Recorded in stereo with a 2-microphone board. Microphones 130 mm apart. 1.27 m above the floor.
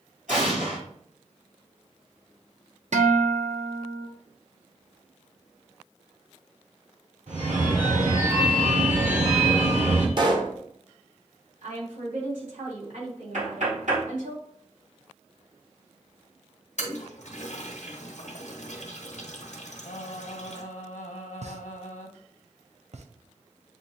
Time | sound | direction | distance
0.3 | an explosion | 75° right (ahead or behind) | 2 m
2.9 | a guitar | 65° right (ahead or behind) | 0.6 m
7.3 | a phone ringing | 75° right (ahead or behind) | 2.5 m
10.2 | a pop | 35° right (ahead or behind) | 0.7 m
11.6 | a woman speaking | 75° right (ahead or behind) | 2.5 m
13.3 | knocking | 75° right (ahead or behind) | 1.9 m
16.8 | a toilet flushing | 60° left (ahead or behind) | 1.1 m
19.9 | singing | 80° left | 0.9 m
21.4 | a pop | 60° right (ahead or behind) | 0.5 m